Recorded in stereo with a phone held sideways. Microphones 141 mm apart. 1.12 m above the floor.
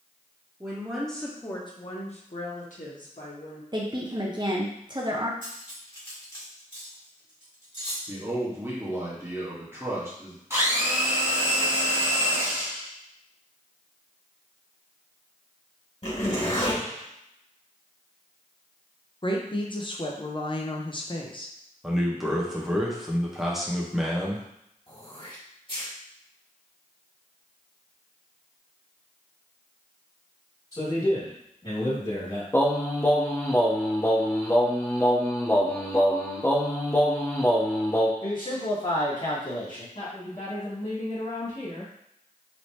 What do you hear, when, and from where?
0.6 s a woman speaking: 20° right (ahead or behind), 0.7 m; by 3.6 s 75° left (ahead or behind), 1.5 m
3.7 s a woman speaking: 30° right (ahead or behind), 0.6 m
5.4 s cutlery clinking: 35° left (ahead or behind), 1.7 m
8.1 s a man speaking: 20° right (ahead or behind), 1.3 m
10.5 s a blender: 20° right (ahead or behind), 1.8 m
16.0 s a zipper: 55° left (ahead or behind), 1.8 m
19.2 s a woman speaking: 35° left (ahead or behind), 0.6 m
21.8 s a man speaking: centre (ahead or behind), 0.9 m
24.9 s throat clearing: 40° left (ahead or behind), 1.2 m
30.7 s a man speaking: 45° left (ahead or behind), 1.9 m
32.5 s singing: 15° left (ahead or behind), 0.6 m
38.2 s a man speaking: 70° left (ahead or behind), 1.6 m
40.0 s a woman speaking: 50° left (ahead or behind), 1.9 m